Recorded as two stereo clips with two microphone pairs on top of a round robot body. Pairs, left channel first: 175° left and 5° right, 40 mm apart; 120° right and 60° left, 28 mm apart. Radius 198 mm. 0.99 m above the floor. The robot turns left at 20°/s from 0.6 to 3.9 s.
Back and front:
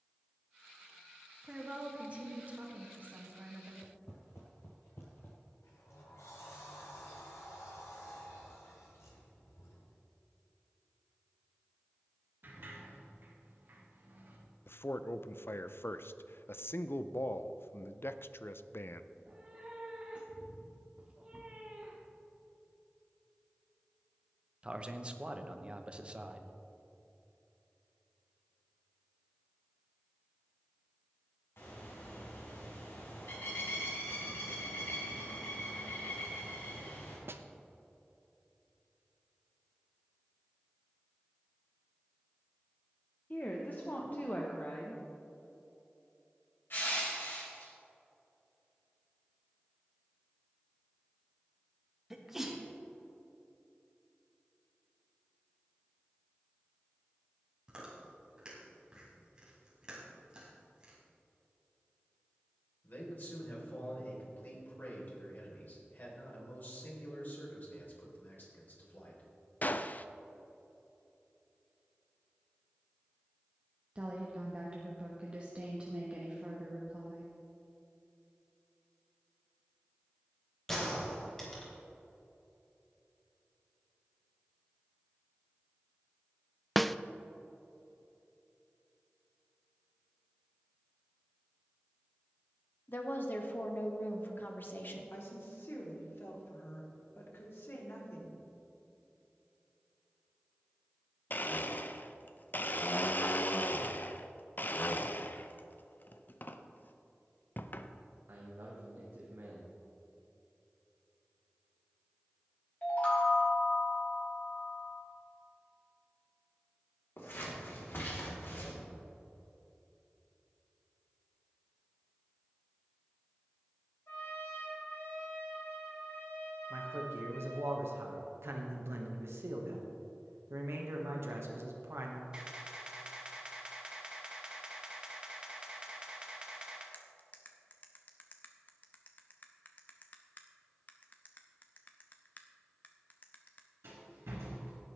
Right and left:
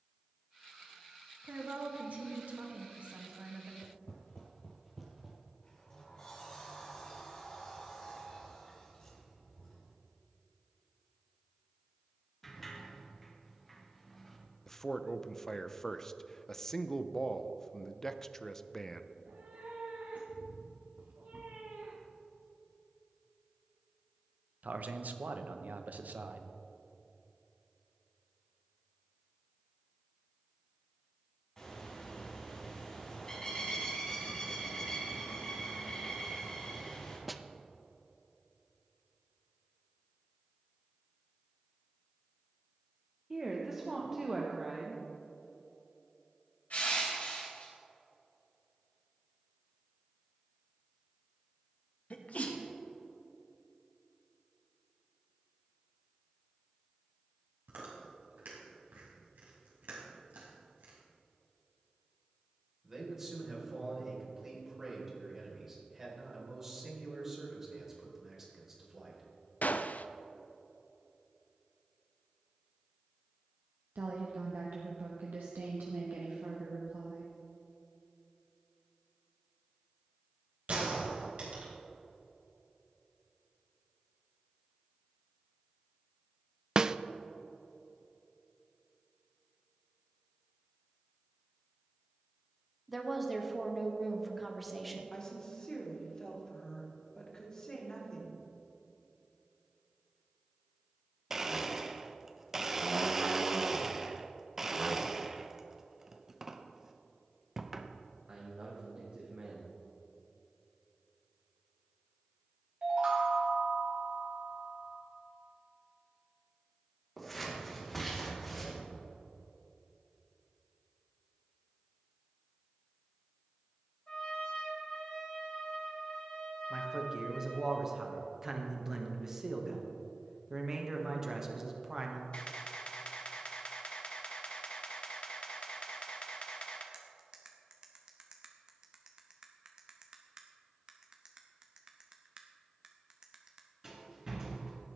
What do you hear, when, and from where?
1.4 s a woman speaking: 70° left, 2.5 m; by 3.7 s 25° left, 2.5 m
3.8 s footsteps: 100° right, 1.5 m; by 5.4 s 135° left, 1.6 m
5.6 s a sliding door: straight behind, 0.9 m
12.4 s a sliding door: 40° right, 2 m
14.7 s a man speaking: 165° left, 0.6 m
19.1 s a cat meowing: 55° left, 0.9 m
24.6 s a man speaking: 65° left, 1.1 m
31.6 s a bird: 175° left, 4.5 m
37.3 s a snare drum: 30° right, 0.6 m
43.3 s a woman speaking: 135° left, 1.3 m
46.7 s crushing: 150° right, 4 m
52.1 s a sneeze: 90° right, 1.7 m
57.7 s chewing: 60° left, 2.5 m
62.8 s a man speaking: 135° left, 4 m
69.6 s a gunshot: 145° right, 0.5 m
74.0 s a woman speaking: 60° left, 1.3 m
80.7 s a gunshot: 100° left, 4 m
86.8 s a snare drum: 105° left, 0.6 m
92.9 s a woman speaking: 150° left, 2.0 m
95.1 s a woman speaking: 175° left, 3.5 m
101.3 s a blender: 135° left, 0.7 m
108.3 s a man speaking: 15° left, 1.8 m
112.8 s a chime: 110° left, 1.0 m
117.2 s scissors: 155° left, 3.5 m
124.1 s a trumpet: 175° right, 2.5 m
126.7 s a man speaking: 10° right, 1.8 m
132.3 s a camera shutter: 70° right, 0.6 m
136.9 s cutlery clinking: 125° left, 0.5 m
143.8 s a rattle: 10° right, 3 m